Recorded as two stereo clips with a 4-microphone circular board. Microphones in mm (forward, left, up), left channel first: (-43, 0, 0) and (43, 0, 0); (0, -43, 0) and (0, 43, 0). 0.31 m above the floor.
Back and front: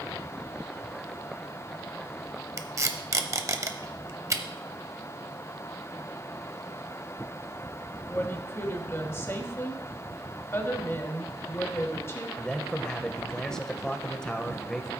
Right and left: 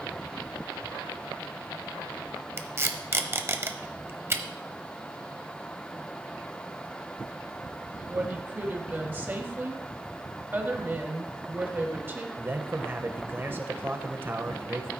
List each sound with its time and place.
2.6 s tape being pulled: 40° left, 0.8 m
8.1 s a woman speaking: 145° left, 1.7 m
12.4 s a man speaking: 110° left, 1.0 m